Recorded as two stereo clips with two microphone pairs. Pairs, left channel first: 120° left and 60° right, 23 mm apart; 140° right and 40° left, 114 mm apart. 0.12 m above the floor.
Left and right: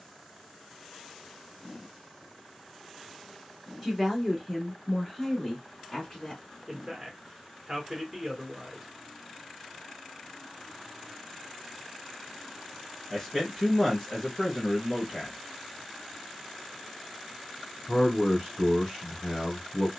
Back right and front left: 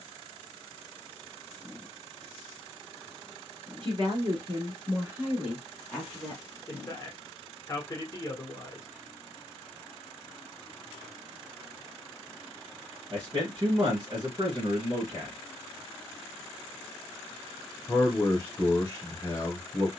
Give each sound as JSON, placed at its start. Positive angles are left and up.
{"t": 3.8, "sound": "a woman speaking", "azimuth_deg": 25, "distance_m": 1.5}
{"t": 6.7, "sound": "a man speaking", "azimuth_deg": -120, "distance_m": 1.2}
{"t": 13.1, "sound": "a man speaking", "azimuth_deg": 60, "distance_m": 1.9}
{"t": 17.9, "sound": "a man speaking", "azimuth_deg": 160, "distance_m": 1.6}